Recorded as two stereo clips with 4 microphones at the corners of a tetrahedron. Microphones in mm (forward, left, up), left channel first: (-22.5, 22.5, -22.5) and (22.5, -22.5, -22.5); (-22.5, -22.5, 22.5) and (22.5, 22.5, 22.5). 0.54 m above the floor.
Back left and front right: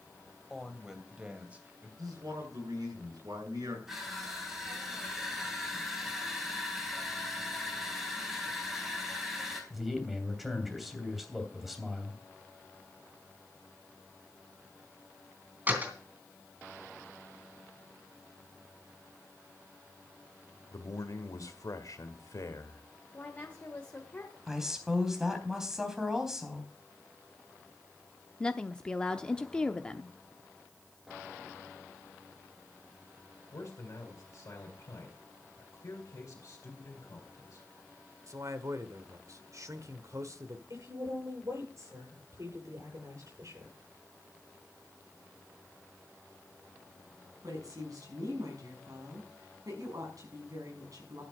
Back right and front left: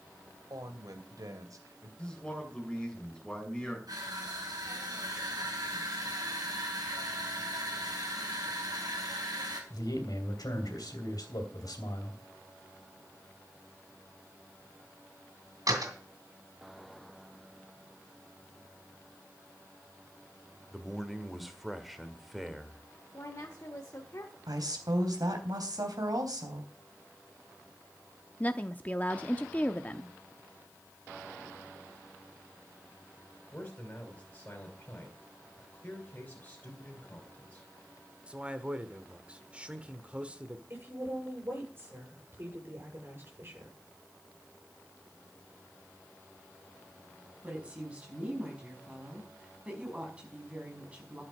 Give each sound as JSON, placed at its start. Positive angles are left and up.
{"t": 0.5, "sound": "a woman speaking", "azimuth_deg": 45, "distance_m": 2.0}
{"t": 2.0, "sound": "a man speaking", "azimuth_deg": -55, "distance_m": 8.0}
{"t": 3.9, "sound": "crushing", "azimuth_deg": 40, "distance_m": 4.5}
{"t": 9.7, "sound": "a man speaking", "azimuth_deg": -135, "distance_m": 3.0}
{"t": 15.7, "sound": "a door slam", "azimuth_deg": 15, "distance_m": 2.5}
{"t": 20.7, "sound": "a man speaking", "azimuth_deg": 135, "distance_m": 1.8}
{"t": 23.1, "sound": "a woman speaking", "azimuth_deg": -165, "distance_m": 1.4}
{"t": 24.5, "sound": "a woman speaking", "azimuth_deg": 40, "distance_m": 3.5}
{"t": 28.4, "sound": "a woman speaking", "azimuth_deg": -165, "distance_m": 0.7}
{"t": 33.5, "sound": "a man speaking", "azimuth_deg": 165, "distance_m": 3.0}
{"t": 38.3, "sound": "a man speaking", "azimuth_deg": -25, "distance_m": 1.3}
{"t": 40.7, "sound": "a woman speaking", "azimuth_deg": -10, "distance_m": 9.5}
{"t": 47.4, "sound": "a woman speaking", "azimuth_deg": -25, "distance_m": 5.5}